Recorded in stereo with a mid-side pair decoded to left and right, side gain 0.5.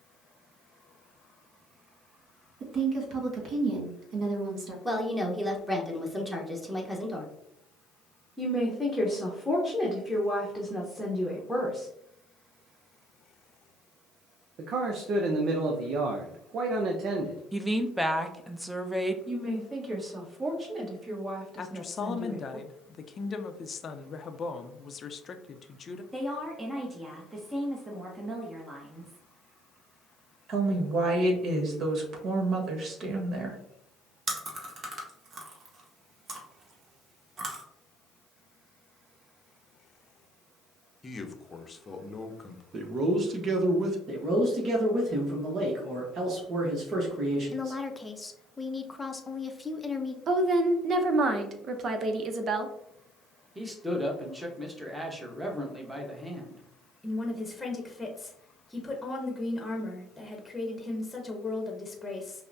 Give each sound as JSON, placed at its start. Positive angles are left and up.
{"t": 2.6, "sound": "a woman speaking", "azimuth_deg": -60, "distance_m": 1.6}
{"t": 4.8, "sound": "a woman speaking", "azimuth_deg": -5, "distance_m": 1.1}
{"t": 8.4, "sound": "a woman speaking", "azimuth_deg": 0, "distance_m": 1.0}
{"t": 14.6, "sound": "a man speaking", "azimuth_deg": -60, "distance_m": 0.5}
{"t": 17.5, "sound": "a woman speaking", "azimuth_deg": -10, "distance_m": 0.6}
{"t": 19.3, "sound": "a woman speaking", "azimuth_deg": -30, "distance_m": 1.3}
{"t": 21.6, "sound": "a woman speaking", "azimuth_deg": 45, "distance_m": 0.5}
{"t": 26.1, "sound": "a woman speaking", "azimuth_deg": -20, "distance_m": 0.8}
{"t": 30.5, "sound": "a woman speaking", "azimuth_deg": -55, "distance_m": 1.3}
{"t": 34.3, "sound": "chewing", "azimuth_deg": -50, "distance_m": 1.1}
{"t": 41.0, "sound": "a man speaking", "azimuth_deg": 25, "distance_m": 0.7}
{"t": 42.7, "sound": "a man speaking", "azimuth_deg": -50, "distance_m": 0.9}
{"t": 44.1, "sound": "a man speaking", "azimuth_deg": -45, "distance_m": 0.9}
{"t": 47.5, "sound": "a woman speaking", "azimuth_deg": 15, "distance_m": 0.7}
{"t": 50.3, "sound": "a woman speaking", "azimuth_deg": -50, "distance_m": 0.7}
{"t": 53.5, "sound": "a man speaking", "azimuth_deg": -10, "distance_m": 1.1}
{"t": 57.0, "sound": "a woman speaking", "azimuth_deg": 15, "distance_m": 0.9}